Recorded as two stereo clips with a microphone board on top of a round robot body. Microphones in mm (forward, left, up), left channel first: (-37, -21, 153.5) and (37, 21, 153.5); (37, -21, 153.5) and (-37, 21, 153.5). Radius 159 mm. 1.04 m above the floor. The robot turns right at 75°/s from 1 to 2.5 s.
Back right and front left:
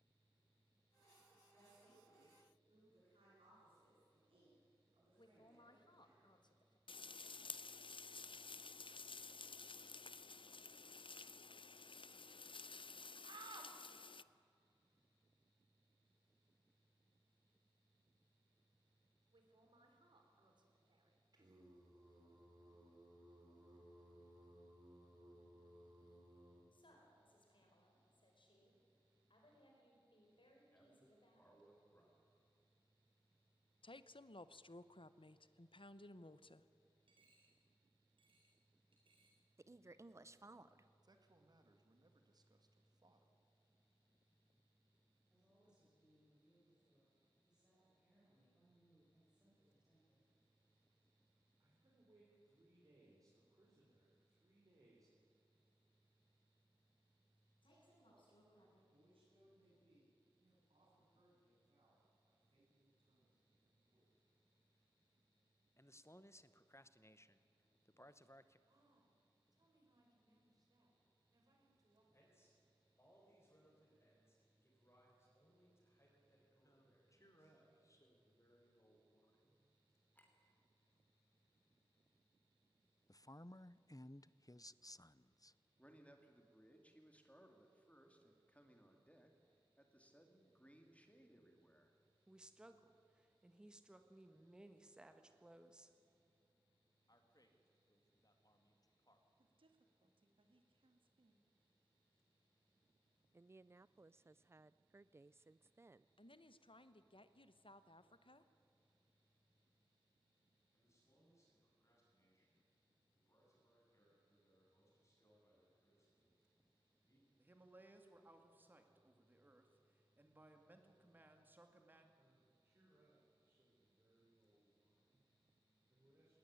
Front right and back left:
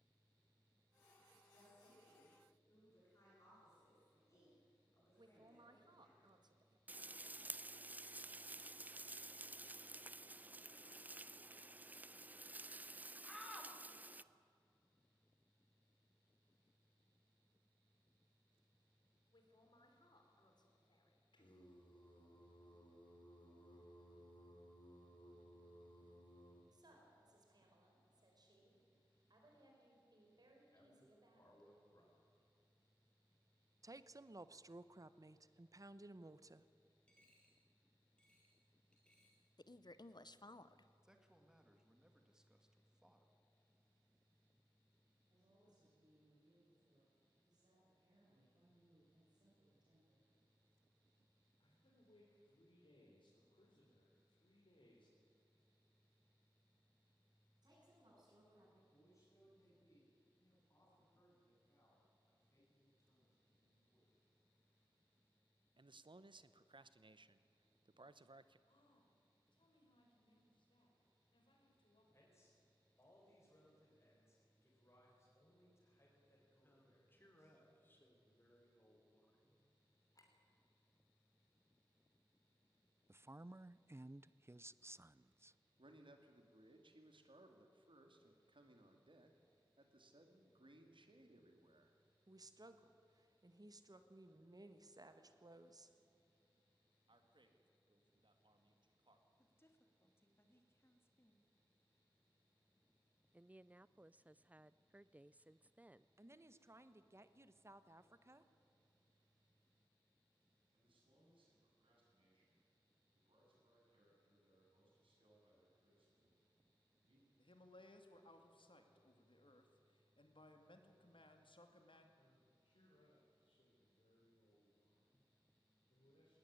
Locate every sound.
1.5 s a woman speaking: 50° right, 10 m; by 6.2 s 25° left, 10 m
5.2 s a man speaking: straight behind, 1.8 m
6.9 s frying: 140° right, 0.6 m
13.2 s a shout: 60° left, 3 m
19.3 s a man speaking: 5° left, 4 m
21.3 s singing: 10° right, 4.5 m
26.7 s a woman speaking: 170° right, 5 m
30.7 s a man speaking: 80° right, 5.5 m
33.8 s a woman speaking: 160° right, 0.8 m
37.1 s a dropped coin: 50° left, 1.1 m
39.6 s a woman speaking: 20° right, 1.0 m
41.0 s a man speaking: 65° left, 2.5 m
45.3 s a woman speaking: 110° left, 7 m
51.6 s a man speaking: 20° right, 4.5 m
57.6 s a woman speaking: 170° right, 8.5 m
58.9 s a man speaking: 25° left, 9.5 m
65.8 s a man speaking: 155° left, 1.0 m
68.7 s a woman speaking: 15° right, 6 m
72.1 s a man speaking: 90° right, 4.5 m
76.6 s a man speaking: 95° right, 4.5 m
80.2 s a clink: 75° right, 3 m
83.1 s a woman speaking: 165° right, 0.7 m
85.8 s a man speaking: 135° left, 2.5 m
92.3 s a woman speaking: 110° left, 1.7 m
97.1 s a man speaking: 170° left, 2.5 m
99.4 s a woman speaking: 30° left, 2 m
103.3 s a woman speaking: 80° left, 0.5 m
106.2 s a woman speaking: 150° right, 1.1 m
110.7 s a man speaking: 155° left, 8.5 m
117.4 s a man speaking: 35° right, 2.5 m
122.2 s a man speaking: 35° right, 4 m